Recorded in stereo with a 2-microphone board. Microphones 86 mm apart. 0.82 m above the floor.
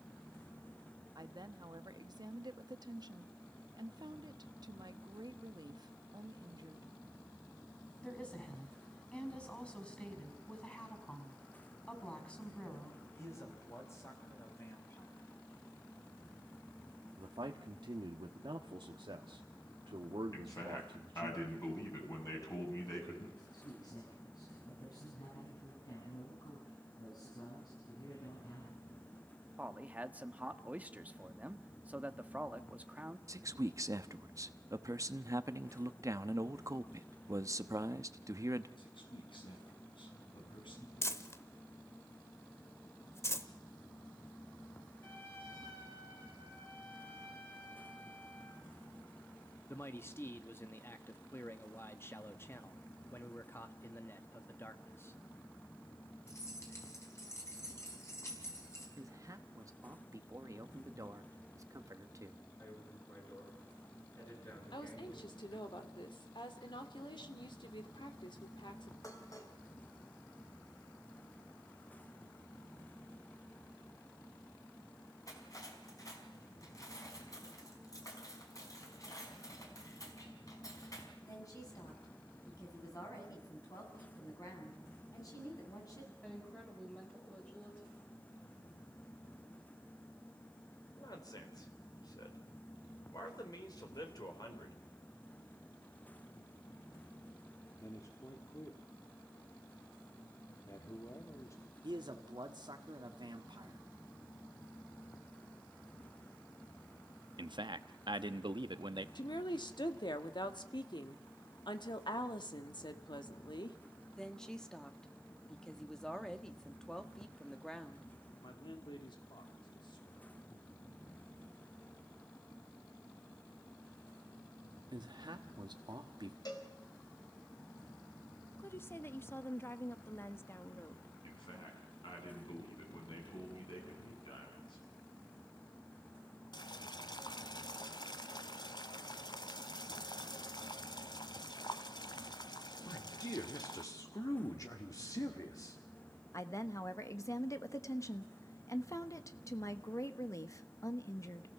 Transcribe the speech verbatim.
I then, however, examined it with attention, and found it, to my great relief, uninjured. There is a head, and as also stated, with a hat upon, a black sombrero. He is a bloodsucker, a vampire. The fight continued with doubtful success, till word was brought to I didn't believe it when they told me they couldn't. Polly had some hot oysters for them, so that the frolic was crowned. Six weeks afterwards, a person happening to look down an old coal pit was surprised to hear a... Six weeks afterwards, a person... The mighty steed was in the act of clearing a wide, shallow channel when we were caught in the net of the darkness. His hat was off before he opened the door. His comforter, too. I opened my door, headed down the I was anxious to know about this, as inoculation used to be the practice with packs of... Then she stopped, because he was already some twelve feet from the ground, and she knew that one should... An incredible mental agility. Nonsense, he said. Martha means to live to a hundred. And it's quite clear that whoever is... He is a bloodsucker and a vampire. In fact, I didn't believe it when they... She merely stood there without speaking, until Allison said pleasantly... Then she stopped, because he was already some twelve feet from the ground. My landlady's cause is... His hat was off before... Could you say that you saw them driving up the Lansdowne Road? In fact, I didn't believe it when they told me they could meet diamonds. My dear Mister Scrooge, are you serious? I then, however, examined it with attention, and found it, to my great relief, uninjured.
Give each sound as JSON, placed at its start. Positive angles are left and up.
{"t": 1.1, "sound": "a woman speaking", "side_deg": -55, "distance_m": 1.3}
{"t": 8.0, "sound": "a woman speaking", "side_deg": 15, "distance_m": 5.0}
{"t": 13.2, "sound": "a man speaking", "side_deg": 35, "distance_m": 5.5}
{"t": 17.2, "sound": "a man speaking", "side_deg": -70, "distance_m": 1.2}
{"t": 20.3, "sound": "a man speaking", "side_deg": 40, "distance_m": 7.0}
{"t": 23.4, "sound": "a man speaking", "side_deg": 50, "distance_m": 7.0}
{"t": 29.6, "sound": "a man speaking", "side_deg": -20, "distance_m": 1.2}
{"t": 33.3, "sound": "a man speaking", "side_deg": -40, "distance_m": 1.0}
{"t": 38.8, "sound": "a man speaking", "side_deg": 75, "distance_m": 6.0}
{"t": 41.0, "sound": "crumpling", "side_deg": 30, "distance_m": 1.1}
{"t": 45.0, "sound": "a trumpet", "side_deg": 35, "distance_m": 7.5}
{"t": 49.7, "sound": "a man speaking", "side_deg": 30, "distance_m": 1.1}
{"t": 56.3, "sound": "keys jangling", "side_deg": 35, "distance_m": 5.0}
{"t": 59.0, "sound": "a man speaking", "side_deg": -40, "distance_m": 1.5}
{"t": 62.6, "sound": "a man speaking", "side_deg": 40, "distance_m": 10.0}
{"t": 64.7, "sound": "a woman speaking", "side_deg": 65, "distance_m": 2.5}
{"t": 69.0, "sound": "dishes clattering", "side_deg": 40, "distance_m": 2.5}
{"t": 75.3, "sound": "cutlery clinking", "side_deg": 40, "distance_m": 4.5}
{"t": 81.2, "sound": "a woman speaking", "side_deg": 45, "distance_m": 7.0}
{"t": 86.2, "sound": "a woman speaking", "side_deg": 20, "distance_m": 4.0}
{"t": 91.0, "sound": "a man speaking", "side_deg": 50, "distance_m": 3.5}
{"t": 97.8, "sound": "a man speaking", "side_deg": 40, "distance_m": 1.7}
{"t": 101.8, "sound": "a man speaking", "side_deg": -60, "distance_m": 1.6}
{"t": 107.4, "sound": "a man speaking", "side_deg": -65, "distance_m": 0.8}
{"t": 109.2, "sound": "a woman speaking", "side_deg": 60, "distance_m": 1.4}
{"t": 114.1, "sound": "a woman speaking", "side_deg": 10, "distance_m": 1.5}
{"t": 118.4, "sound": "a man speaking", "side_deg": 65, "distance_m": 2.0}
{"t": 124.9, "sound": "a man speaking", "side_deg": -60, "distance_m": 1.9}
{"t": 126.5, "sound": "a cowbell", "side_deg": 50, "distance_m": 3.5}
{"t": 128.6, "sound": "a woman speaking", "side_deg": 25, "distance_m": 0.9}
{"t": 131.2, "sound": "a man speaking", "side_deg": 70, "distance_m": 7.0}
{"t": 136.5, "sound": "boiling", "side_deg": 60, "distance_m": 1.0}
{"t": 142.8, "sound": "a man speaking", "side_deg": 40, "distance_m": 1.7}
{"t": 146.3, "sound": "a woman speaking", "side_deg": 35, "distance_m": 1.1}